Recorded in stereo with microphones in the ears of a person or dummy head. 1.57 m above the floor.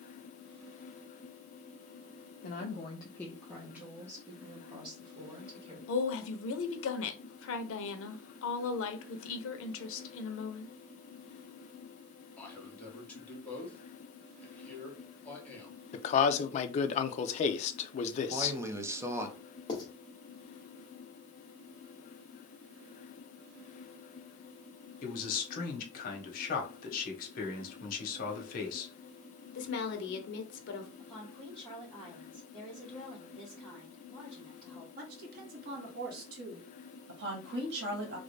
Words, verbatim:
And I'm going to peek, cried Joel, speaking across the floor to Carrie. Oh, have you really begun it? Cried Diana, all alight with eager interest in a moment. I have endeavored to do both, and here I am. The cause of my good uncle's haste was this. Finally, I saw it. It was a strange kind of shock that she experienced when she saw the face. This malady admits but of... Upon Queen Charlotte Islands, there is a dwelling of this kind, large enough to hold. Much depends upon the horse, too. Upon Queen Charlotte... Up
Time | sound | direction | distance
2.4 | a woman speaking | 60° left (ahead or behind) | 0.7 m
5.9 | a woman speaking | 85° left | 0.7 m
12.4 | a man speaking | 10° left (ahead or behind) | 1.3 m
15.9 | a man speaking | 40° left (ahead or behind) | 0.5 m
18.3 | a man speaking | 15° right (ahead or behind) | 0.6 m
19.7 | writing | 25° left (ahead or behind) | 1.6 m
25.0 | a man speaking | 50° left (ahead or behind) | 1.3 m
29.6 | a woman speaking | 70° left (ahead or behind) | 1.0 m
31.0 | a woman speaking | 10° left (ahead or behind) | 1.9 m
35.0 | a woman speaking | 55° right (ahead or behind) | 1.4 m
37.1 | a woman speaking | 65° right (ahead or behind) | 1.1 m